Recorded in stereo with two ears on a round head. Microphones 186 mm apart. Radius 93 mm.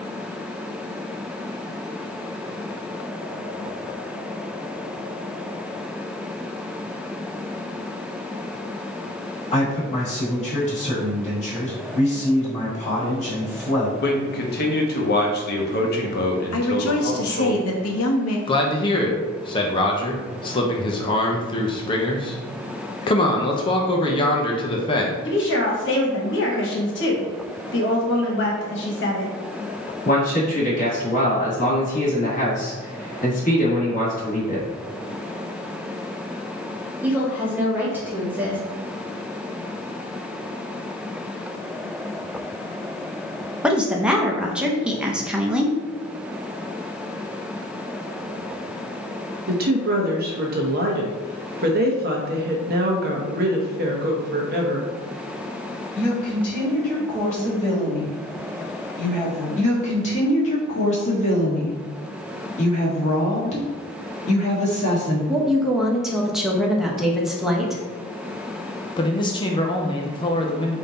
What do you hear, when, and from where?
9.5 s a man speaking: 35° left (ahead or behind), 1.8 m
14.0 s a man speaking: 50° left (ahead or behind), 0.9 m
16.5 s a woman speaking: 75° left (ahead or behind), 0.8 m
18.5 s a man speaking: 25° left (ahead or behind), 0.7 m
25.2 s a woman speaking: 60° left (ahead or behind), 1.2 m
30.1 s a man speaking: 40° left (ahead or behind), 2.0 m
37.0 s a woman speaking: 10° right (ahead or behind), 1.3 m
43.6 s a woman speaking: 5° right (ahead or behind), 0.7 m
49.5 s a woman speaking: 45° right (ahead or behind), 0.9 m
56.0 s a woman speaking: 10° left (ahead or behind), 1.6 m
59.6 s a woman speaking: 35° left (ahead or behind), 1.5 m
65.3 s a woman speaking: centre (ahead or behind), 0.7 m
69.0 s a man speaking: 25° left (ahead or behind), 0.6 m